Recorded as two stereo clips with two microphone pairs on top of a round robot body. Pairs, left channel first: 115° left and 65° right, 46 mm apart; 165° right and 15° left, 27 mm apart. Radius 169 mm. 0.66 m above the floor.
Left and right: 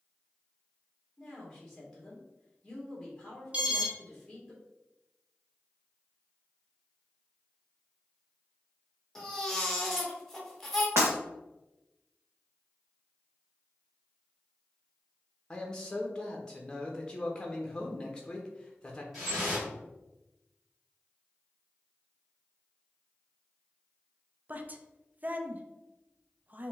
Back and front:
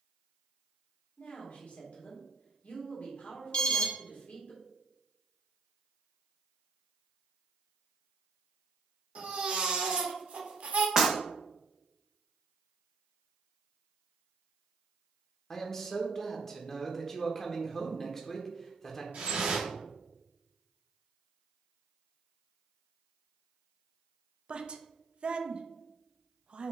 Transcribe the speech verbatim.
Now, she said to them, you will be powerful enough to defeat the I am so glad to know that you are coming home next week that I... But then...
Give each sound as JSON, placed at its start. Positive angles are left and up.
{"t": 1.2, "sound": "a woman speaking", "azimuth_deg": -170, "distance_m": 1.4}
{"t": 3.5, "sound": "an alarm", "azimuth_deg": -130, "distance_m": 1.1}
{"t": 9.2, "sound": "a baby crying", "azimuth_deg": 40, "distance_m": 1.0}
{"t": 11.0, "sound": "breaking glass", "azimuth_deg": -45, "distance_m": 0.5}
{"t": 15.5, "sound": "a man speaking", "azimuth_deg": 135, "distance_m": 1.0}
{"t": 19.1, "sound": "dripping", "azimuth_deg": 15, "distance_m": 2.0}
{"t": 24.5, "sound": "a woman speaking", "azimuth_deg": -10, "distance_m": 0.6}